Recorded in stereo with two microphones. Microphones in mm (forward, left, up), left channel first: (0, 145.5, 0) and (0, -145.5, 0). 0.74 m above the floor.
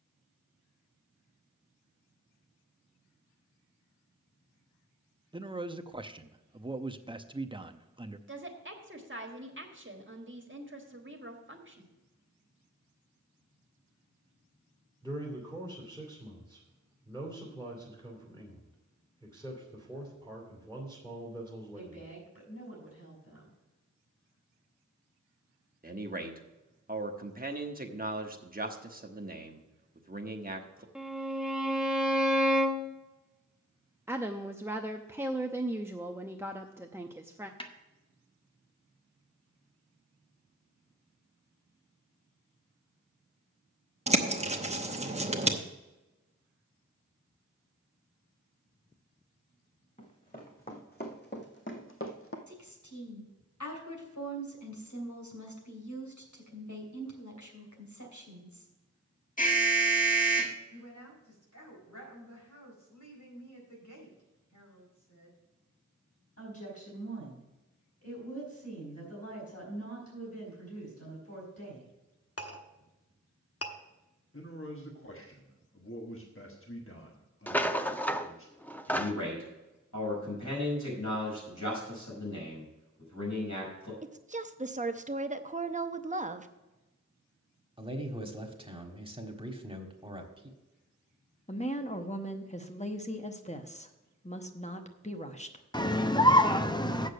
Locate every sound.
5.3 s a man speaking: 15° right (ahead or behind), 0.6 m
8.3 s a woman speaking: 40° right (ahead or behind), 1.5 m
15.0 s a man speaking: 10° left (ahead or behind), 2.5 m
21.7 s a woman speaking: 50° left (ahead or behind), 6 m
25.8 s a man speaking: 30° right (ahead or behind), 1.1 m
30.9 s a violin: 5° right (ahead or behind), 0.8 m
34.1 s a woman speaking: 10° right (ahead or behind), 0.6 m
37.6 s a snare drum: 15° left (ahead or behind), 0.9 m
44.1 s a bird: 20° right (ahead or behind), 0.9 m
50.0 s running footsteps: 25° left (ahead or behind), 2.5 m; by 52.4 s 50° left (ahead or behind), 1.4 m
52.5 s a woman speaking: 70° left (ahead or behind), 3 m
59.4 s an alarm: 25° left (ahead or behind), 1.4 m
60.7 s a woman speaking: 80° left, 4.5 m
66.4 s a woman speaking: 55° left (ahead or behind), 4.5 m
72.4 s a clink: 50° left (ahead or behind), 1.0 m
74.3 s a man speaking: 45° left (ahead or behind), 1.3 m
77.5 s a rattle: 5° left (ahead or behind), 0.5 m
78.9 s a man speaking: 75° left (ahead or behind), 5 m
84.0 s a woman speaking: 25° right (ahead or behind), 0.6 m
87.8 s a man speaking: 15° right (ahead or behind), 1.5 m
91.5 s a woman speaking: 25° left (ahead or behind), 0.9 m
95.7 s a scream: 15° left (ahead or behind), 0.5 m